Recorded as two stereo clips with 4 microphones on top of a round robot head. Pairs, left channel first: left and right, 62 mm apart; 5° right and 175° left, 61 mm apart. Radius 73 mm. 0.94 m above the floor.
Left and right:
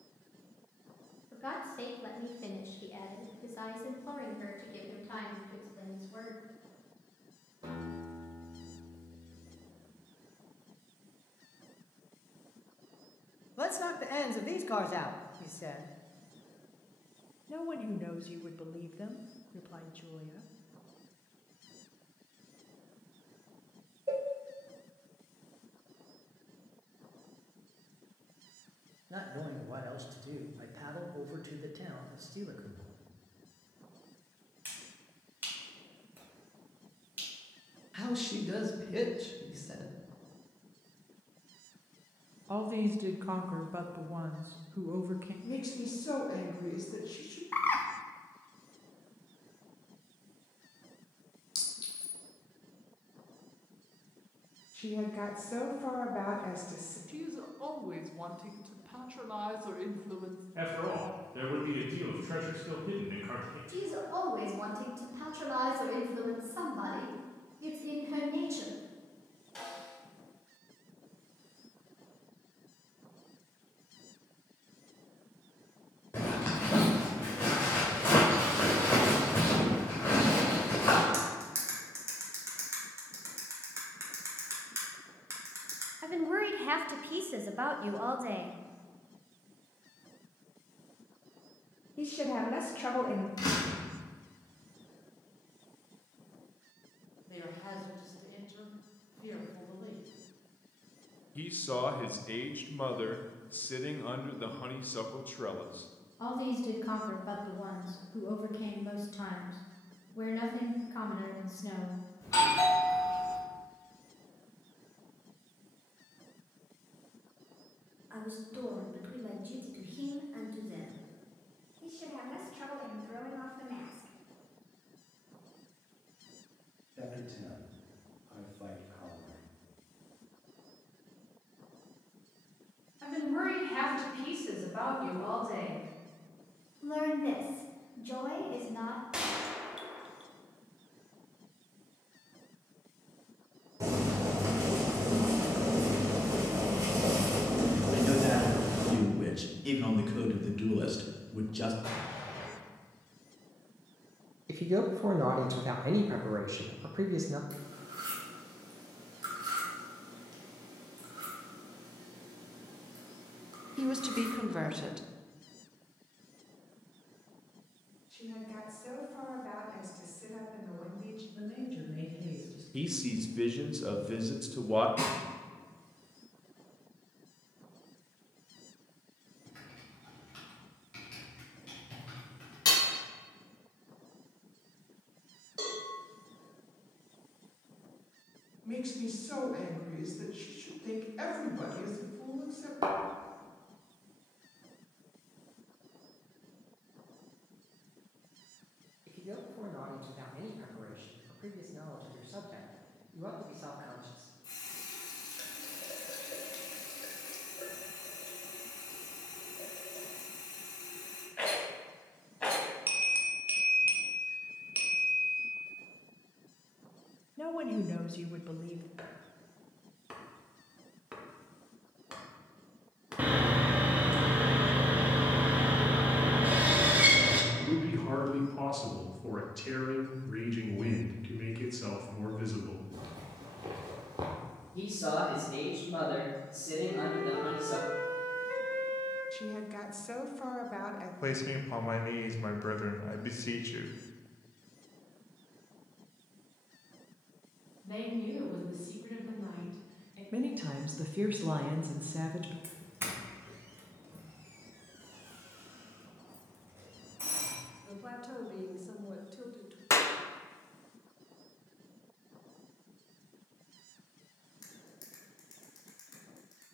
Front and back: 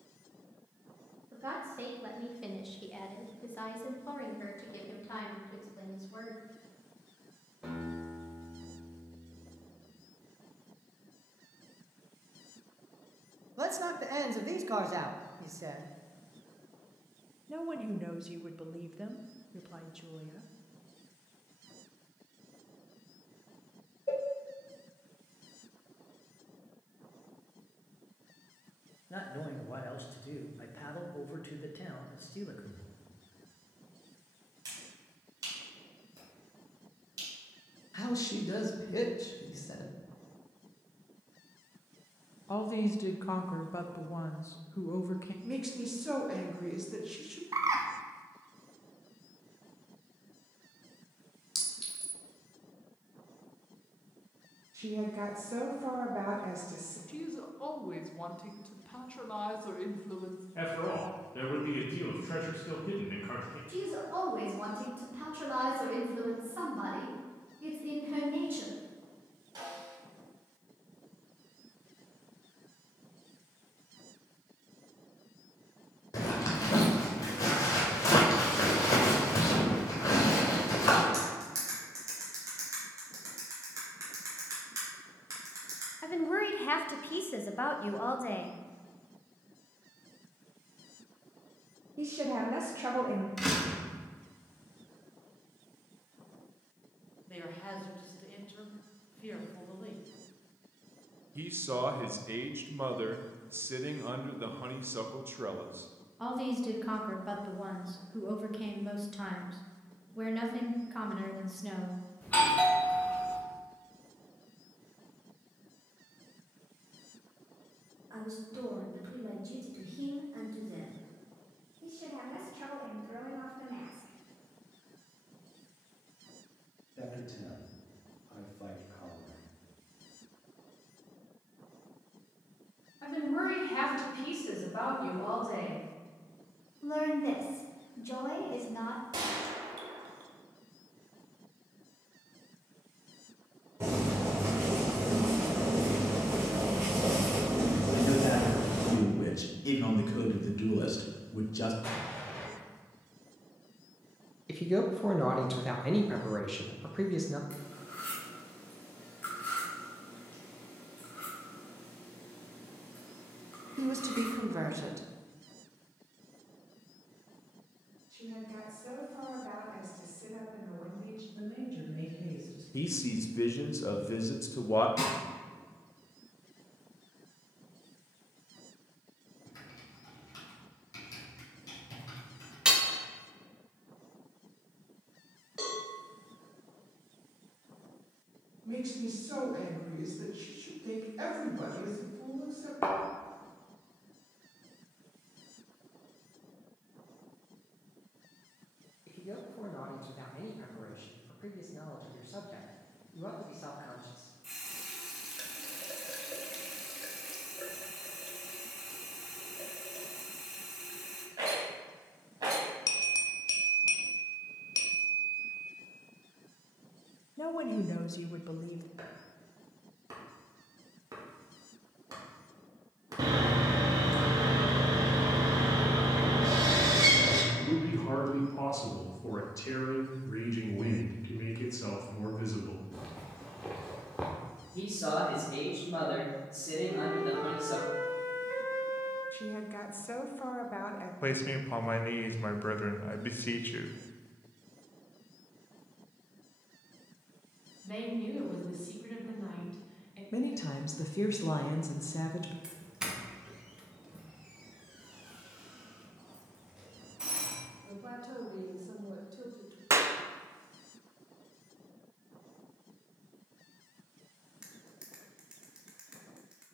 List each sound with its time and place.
1.3 s a woman speaking: 160° left, 1.1 m; by 6.4 s 25° left, 2.5 m
7.6 s a guitar: 95° right, 2.5 m
13.6 s a man speaking: 145° left, 0.6 m
17.5 s a woman speaking: 110° left, 0.6 m
24.1 s a cowbell: 45° right, 0.6 m
29.1 s a man speaking: 55° right, 0.7 m
34.6 s a finger snap: 150° right, 2.5 m
37.9 s a woman speaking: 5° right, 1.1 m
42.5 s a woman speaking: 40° right, 0.6 m
45.4 s a woman speaking: 95° left, 1.3 m
47.5 s a bird: 150° left, 0.5 m
51.5 s a clink: 80° left, 2 m
54.7 s a woman speaking: 155° left, 0.8 m
57.1 s a woman speaking: 50° right, 0.7 m
60.5 s a man speaking: 50° right, 0.9 m
63.7 s a woman speaking: 125° right, 1.7 m
69.5 s a snare drum: 175° left, 3 m
76.1 s a zipper: 25° left, 1.4 m
81.1 s cutlery clinking: 135° right, 1.8 m
86.0 s a woman speaking: 45° right, 0.6 m
92.0 s a woman speaking: 150° left, 0.8 m
93.4 s a door slam: 85° left, 1.6 m
97.3 s a man speaking: 60° left, 1.3 m
101.3 s a man speaking: 140° left, 0.7 m
106.2 s a woman speaking: 90° left, 1.4 m
112.2 s a doorbell: 60° left, 1.6 m
118.1 s a woman speaking: 150° right, 1.9 m
121.8 s a woman speaking: 175° right, 2.5 m
127.0 s a man speaking: 25° right, 2 m
133.0 s a woman speaking: 10° left, 2.5 m
136.8 s a woman speaking: 35° left, 1.7 m
139.1 s a gunshot: 165° right, 0.7 m
143.8 s boiling: 125° right, 2 m
147.9 s a man speaking: 5° left, 1.2 m
151.8 s an explosion: 50° left, 3 m
154.5 s a man speaking: 95° right, 0.5 m
157.5 s cutlery clinking: 70° right, 1.2 m
163.8 s a woman speaking: 165° right, 0.8 m
168.1 s a woman speaking: straight behind, 3 m
171.3 s a woman speaking: 175° right, 2.5 m
172.7 s a man speaking: 15° right, 0.6 m
175.0 s a snare drum: 25° left, 2.5 m
179.4 s typing on a keyboard: 15° left, 2.5 m
182.7 s hammering: 100° left, 1.3 m
185.6 s a cowbell: 100° right, 2 m
188.6 s a woman speaking: 175° left, 3 m
192.8 s a thud: 65° right, 0.9 m
199.1 s a man speaking: 40° right, 0.8 m
204.4 s a running tap: 90° left, 1.1 m
211.4 s a rattle: 165° left, 1.7 m
212.9 s a bell: 30° right, 0.7 m
217.4 s a woman speaking: 20° left, 0.5 m
219.0 s chopping: 165° right, 1.6 m
223.2 s sawing: 155° right, 0.8 m
227.5 s a man speaking: 5° left, 1.5 m
232.9 s a zipper: 90° right, 0.7 m
234.7 s a man speaking: 40° left, 2.5 m
236.9 s a flute: 160° left, 1.5 m
239.3 s a woman speaking: 15° left, 0.8 m
241.2 s a man speaking: 50° left, 0.7 m
247.8 s a woman speaking: 75° left, 2.5 m
250.3 s a woman speaking: 30° right, 0.5 m
252.6 s a doorbell: 110° right, 1.3 m
257.8 s a woman speaking: straight behind, 1.3 m
259.9 s a clap: 135° left, 0.5 m
264.6 s cutlery clinking: 100° left, 1.6 m